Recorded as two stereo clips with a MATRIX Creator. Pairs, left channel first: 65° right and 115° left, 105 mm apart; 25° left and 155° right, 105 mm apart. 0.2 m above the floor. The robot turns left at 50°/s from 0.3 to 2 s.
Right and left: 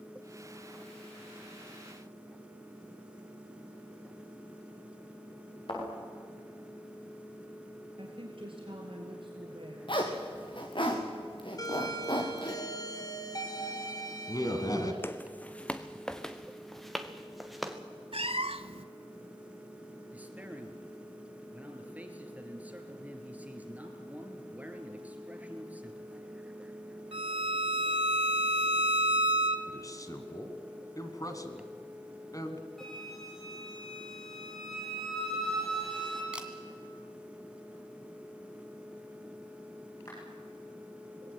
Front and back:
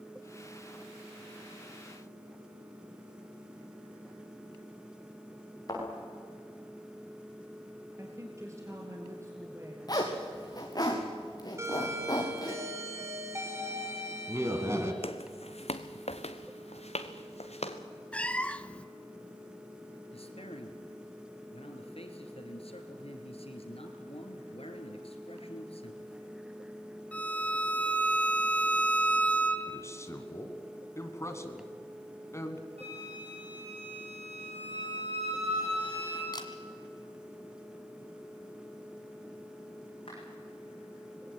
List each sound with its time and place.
5.7 s a thud: 30° right, 9 m
8.0 s a woman speaking: 145° left, 3.5 m
9.9 s a zipper: 30° right, 4 m
11.6 s a doorbell: 105° right, 2 m
15.0 s footsteps: straight ahead, 0.8 m; by 17.8 s 25° left, 2 m
18.1 s a cat meowing: 100° left, 0.6 m
20.1 s a man speaking: 35° left, 3 m
27.1 s a violin: 100° left, 1.3 m
29.7 s a man speaking: 30° right, 2 m
32.8 s a flute: 155° right, 6 m
36.3 s a camera shutter: 35° left, 2 m
40.1 s a clap: 15° right, 9.5 m